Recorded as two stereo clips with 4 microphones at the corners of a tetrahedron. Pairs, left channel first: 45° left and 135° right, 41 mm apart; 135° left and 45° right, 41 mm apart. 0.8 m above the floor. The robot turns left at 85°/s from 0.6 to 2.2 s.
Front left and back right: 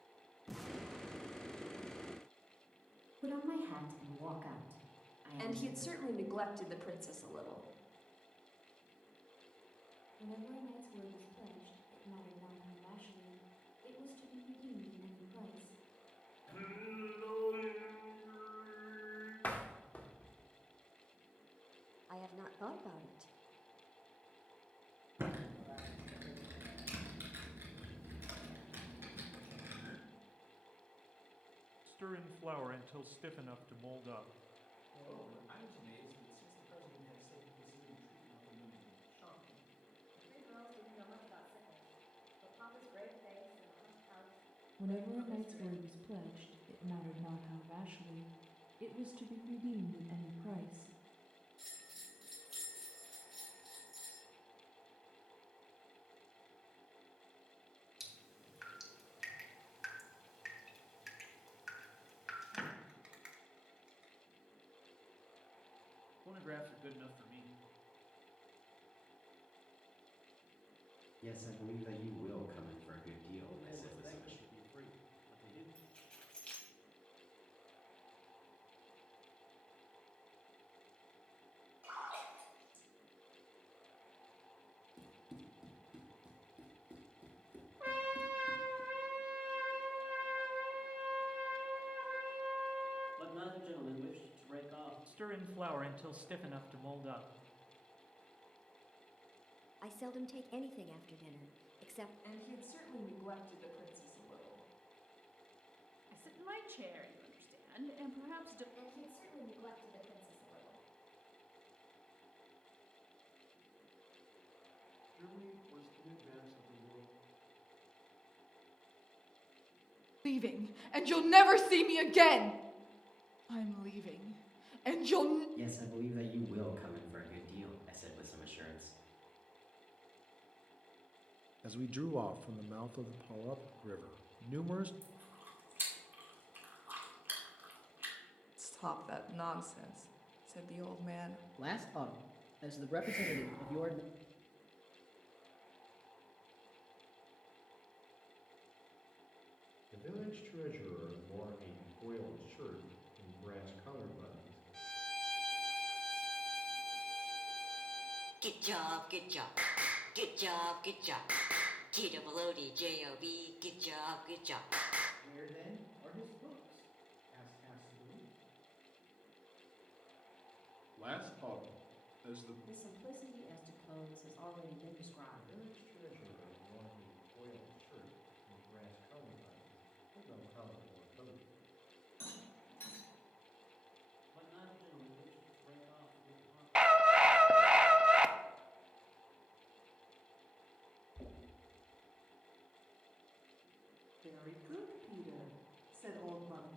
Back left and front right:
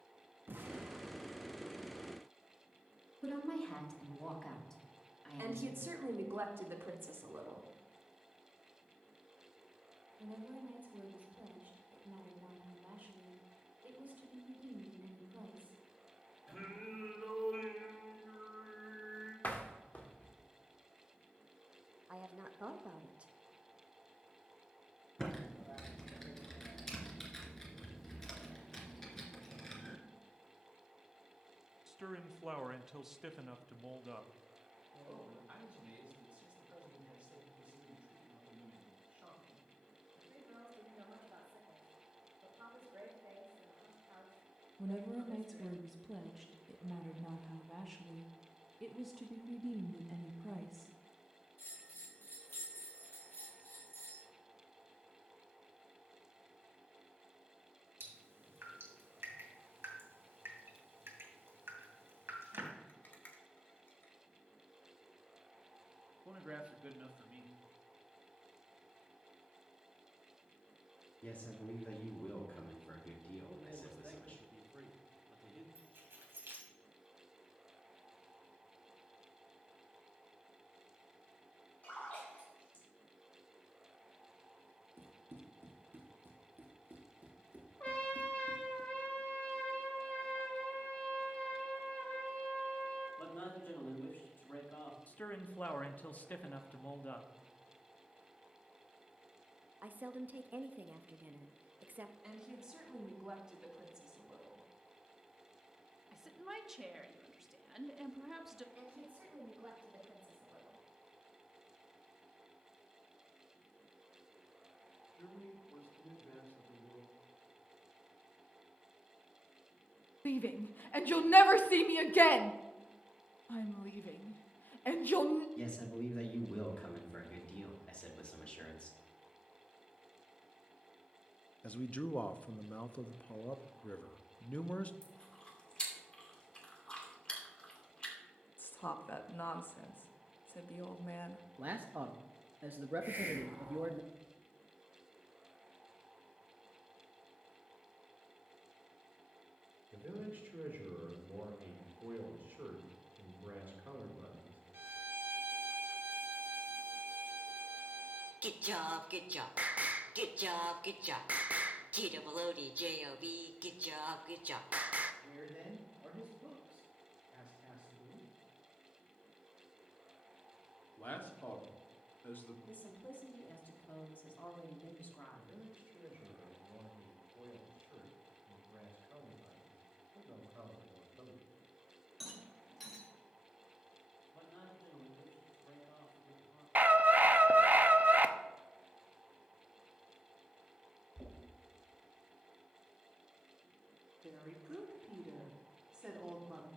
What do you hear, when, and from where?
0.5 s an explosion: 45° right, 0.6 m; by 1.4 s 110° right, 0.6 m
3.2 s a woman speaking: 150° right, 2 m
5.4 s a woman speaking: 35° right, 1.5 m
10.2 s a woman speaking: straight ahead, 2.5 m
16.5 s singing: 50° left, 5.5 m
19.4 s a door slam: 90° left, 1.7 m
22.1 s a woman speaking: 80° right, 0.7 m
25.2 s typing on a keyboard: 145° right, 2.5 m
31.9 s a man speaking: 115° right, 0.6 m
34.9 s a man speaking: 10° left, 3.5 m
40.3 s a woman speaking: 65° right, 2 m
44.8 s a woman speaking: 130° right, 0.8 m
51.6 s a bell: 145° left, 4.5 m
58.0 s dripping: 50° right, 2.5 m
62.8 s a rattle: 165° left, 1.6 m
66.2 s a man speaking: 95° right, 1.1 m
71.2 s a man speaking: 90° left, 1.3 m
73.4 s a man speaking: 35° left, 1.6 m
75.8 s keys jangling: 20° right, 3 m
81.8 s a splash: 175° right, 5.5 m
85.0 s running footsteps: 45° right, 2 m; by 88.8 s 110° right, 3 m
87.8 s a trumpet: 175° right, 3.5 m
93.2 s a man speaking: 165° left, 2 m
95.1 s a man speaking: 175° left, 1.0 m
99.8 s a woman speaking: 40° right, 0.7 m
102.2 s a woman speaking: 25° left, 2 m
106.1 s a woman speaking: 120° right, 1.0 m
108.8 s a woman speaking: 5° left, 3.5 m
115.2 s a man speaking: 150° left, 2 m
120.2 s a shout: 125° left, 0.6 m
125.6 s a man speaking: 165° right, 1.9 m
131.6 s a man speaking: straight behind, 0.5 m
135.0 s chewing: 160° right, 2.5 m
138.6 s a woman speaking: 145° left, 0.8 m
141.6 s a man speaking: 30° right, 0.6 m
143.0 s a hiss: 15° right, 2.0 m
149.9 s a man speaking: 10° right, 2.5 m
154.7 s a violin: 35° right, 0.8 m
158.4 s singing: 85° right, 0.6 m
165.2 s a man speaking: 105° right, 1.8 m
171.0 s a man speaking: 170° left, 1.4 m
172.7 s a woman speaking: 95° left, 1.6 m
175.4 s a man speaking: straight ahead, 2.5 m
182.2 s a rattle: 45° left, 3.5 m
184.3 s a man speaking: 170° left, 3.5 m
186.8 s a scream: 75° right, 0.8 m
191.2 s knocking: 55° left, 3 m
194.2 s a woman speaking: 110° right, 1.7 m